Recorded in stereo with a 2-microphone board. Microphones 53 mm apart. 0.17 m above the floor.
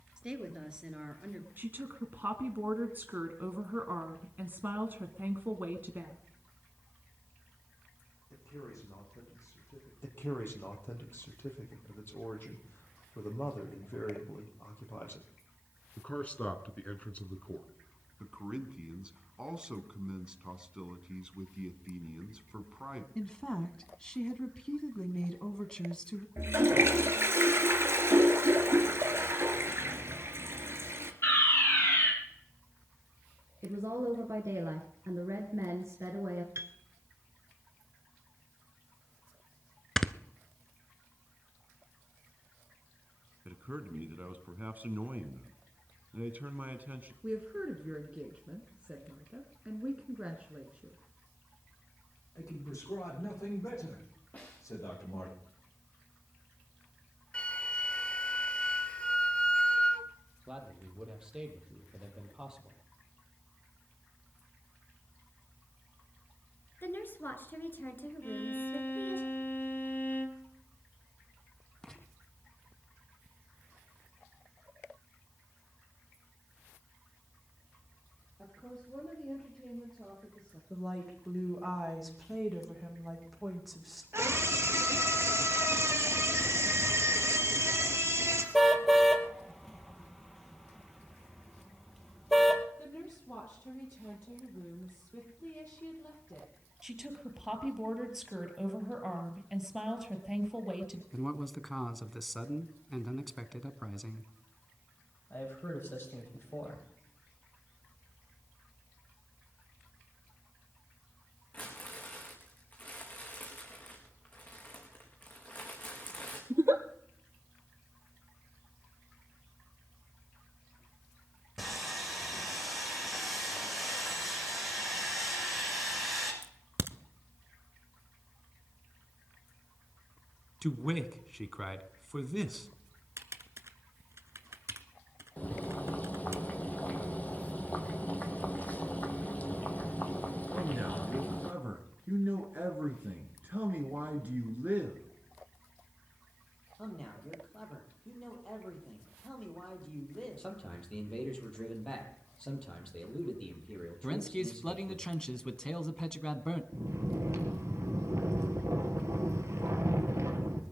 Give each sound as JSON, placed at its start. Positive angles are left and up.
{"t": 0.2, "sound": "a woman speaking", "side_deg": -15, "distance_m": 2.5}
{"t": 1.6, "sound": "a woman speaking", "side_deg": -35, "distance_m": 1.5}
{"t": 8.3, "sound": "a man speaking", "side_deg": 75, "distance_m": 6.5}
{"t": 10.0, "sound": "a man speaking", "side_deg": 40, "distance_m": 4.0}
{"t": 16.0, "sound": "a man speaking", "side_deg": 25, "distance_m": 1.8}
{"t": 18.2, "sound": "a man speaking", "side_deg": -15, "distance_m": 1.7}
{"t": 23.1, "sound": "a woman speaking", "side_deg": 15, "distance_m": 1.2}
{"t": 26.4, "sound": "a toilet flushing", "side_deg": -50, "distance_m": 2.0}
{"t": 31.2, "sound": "a fire alarm", "side_deg": 55, "distance_m": 7.5}
{"t": 33.6, "sound": "a woman speaking", "side_deg": -60, "distance_m": 2.0}
{"t": 36.5, "sound": "a piano", "side_deg": -60, "distance_m": 1.3}
{"t": 40.0, "sound": "snoring", "side_deg": 10, "distance_m": 0.8}
{"t": 43.5, "sound": "a man speaking", "side_deg": -30, "distance_m": 1.6}
{"t": 47.2, "sound": "a woman speaking", "side_deg": -20, "distance_m": 1.7}
{"t": 52.4, "sound": "a man speaking", "side_deg": 80, "distance_m": 9.0}
{"t": 54.3, "sound": "a snare drum", "side_deg": 30, "distance_m": 6.5}
{"t": 57.3, "sound": "a flute", "side_deg": 20, "distance_m": 1.0}
{"t": 60.5, "sound": "a man speaking", "side_deg": -15, "distance_m": 4.0}
{"t": 66.8, "sound": "a woman speaking", "side_deg": 40, "distance_m": 2.5}
{"t": 68.2, "sound": "a violin", "side_deg": 35, "distance_m": 2.0}
{"t": 71.8, "sound": "writing", "side_deg": 15, "distance_m": 3.0}
{"t": 78.4, "sound": "a woman speaking", "side_deg": 15, "distance_m": 4.0}
{"t": 80.7, "sound": "a woman speaking", "side_deg": 0, "distance_m": 6.5}
{"t": 84.1, "sound": "a scream", "side_deg": -55, "distance_m": 4.0}
{"t": 88.5, "sound": "a car horn", "side_deg": 5, "distance_m": 2.5}
{"t": 92.8, "sound": "a woman speaking", "side_deg": 35, "distance_m": 5.0}
{"t": 96.8, "sound": "a woman speaking", "side_deg": -10, "distance_m": 3.0}
{"t": 101.1, "sound": "a man speaking", "side_deg": 5, "distance_m": 1.1}
{"t": 105.3, "sound": "a man speaking", "side_deg": 45, "distance_m": 8.5}
{"t": 111.5, "sound": "crumpling", "side_deg": 35, "distance_m": 5.5}
{"t": 116.5, "sound": "a giggle", "side_deg": -50, "distance_m": 1.0}
{"t": 121.6, "sound": "sawing", "side_deg": 0, "distance_m": 7.5}
{"t": 126.4, "sound": "a crack", "side_deg": -50, "distance_m": 0.7}
{"t": 130.6, "sound": "a man speaking", "side_deg": 0, "distance_m": 1.4}
{"t": 133.2, "sound": "typing on a keyboard", "side_deg": -60, "distance_m": 1.1}
{"t": 135.4, "sound": "boiling", "side_deg": 30, "distance_m": 1.3}
{"t": 140.5, "sound": "a man speaking", "side_deg": -30, "distance_m": 2.5}
{"t": 146.8, "sound": "a man speaking", "side_deg": 15, "distance_m": 5.5}
{"t": 150.4, "sound": "a man speaking", "side_deg": 15, "distance_m": 5.5}
{"t": 154.0, "sound": "a man speaking", "side_deg": 15, "distance_m": 1.2}
{"t": 156.7, "sound": "snoring", "side_deg": -60, "distance_m": 3.0}